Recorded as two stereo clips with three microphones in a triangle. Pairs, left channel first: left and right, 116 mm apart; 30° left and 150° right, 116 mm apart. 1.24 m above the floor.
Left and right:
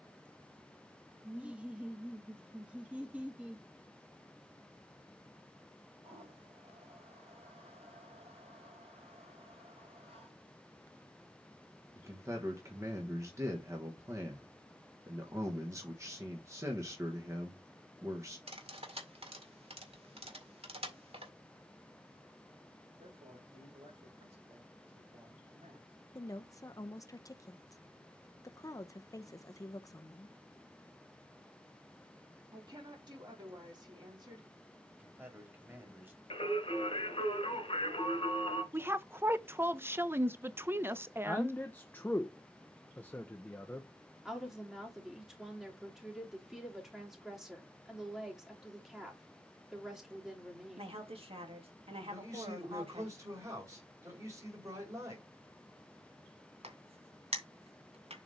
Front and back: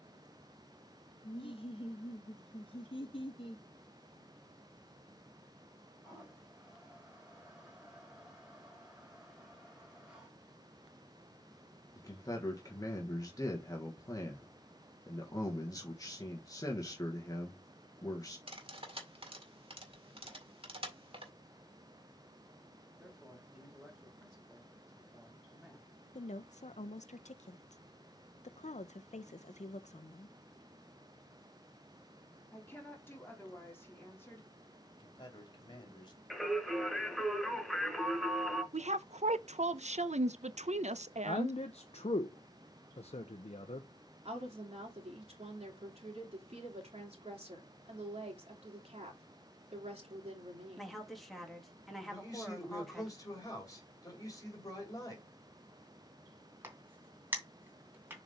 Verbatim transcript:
The Confederate commanders did have a plan, and the omens, which seemed sinister to him, were The notes are almost articulate. The clouds have faces as he looks on them. I cannot do otherwise, he answered. Confederate commanders. We have quite twelve shillings between us, and... And it's true, asserted the other. Out of the mouth of each one there protruded the feet of a transgressor, and the legs up to the calf. The rest will then remain. My health is shattered, and I have Don't a horror of all kinds. Close to a house. Don't you see the bright light?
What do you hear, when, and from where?
1.2 s laughter: 10° right, 1.4 m
6.0 s a toilet flushing: 65° right, 4.5 m
11.9 s a man speaking: 30° right, 1.4 m
18.5 s cutlery clinking: 115° right, 1.9 m
23.0 s a man speaking: 70° right, 3.5 m
26.1 s a woman speaking: 30° left, 0.6 m
32.5 s a woman speaking: 40° right, 3.5 m
34.9 s a man speaking: 20° right, 3 m
36.3 s singing: 120° left, 3 m
38.7 s a woman speaking: 160° right, 0.6 m
41.2 s a man speaking: 20° left, 0.7 m
44.2 s a woman speaking: straight behind, 3 m
50.8 s a woman speaking: 60° right, 2.5 m
52.1 s a man speaking: 30° right, 4 m
56.6 s a crack: 80° right, 2.5 m